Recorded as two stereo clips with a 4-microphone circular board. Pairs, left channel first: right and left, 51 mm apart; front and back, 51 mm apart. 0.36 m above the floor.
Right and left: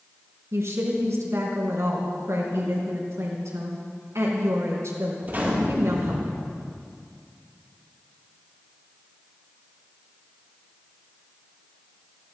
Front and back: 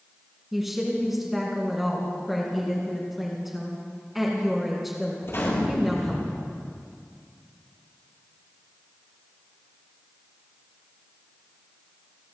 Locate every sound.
0.5 s a woman speaking: 95° left, 4 m
5.2 s a gunshot: 35° left, 5.5 m